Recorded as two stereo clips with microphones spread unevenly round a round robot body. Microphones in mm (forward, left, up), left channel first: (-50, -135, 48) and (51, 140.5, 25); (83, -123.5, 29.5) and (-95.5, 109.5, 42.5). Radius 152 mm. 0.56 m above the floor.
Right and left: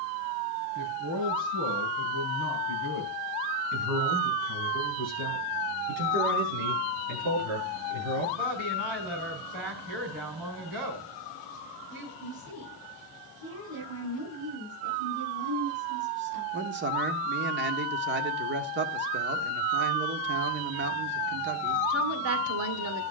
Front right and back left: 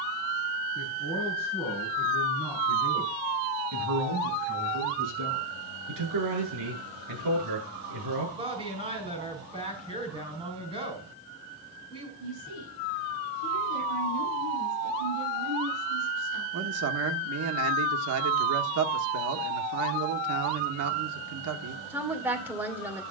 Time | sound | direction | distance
0.8 | a man speaking | 50° left | 4.5 m
3.7 | a man speaking | 90° left | 5.5 m
5.9 | a man speaking | 105° left | 8.5 m
8.4 | a woman speaking | 55° left | 5.5 m
12.2 | a woman speaking | 120° left | 6 m
16.5 | a man speaking | 105° left | 1.5 m
21.9 | a woman speaking | 45° left | 2.5 m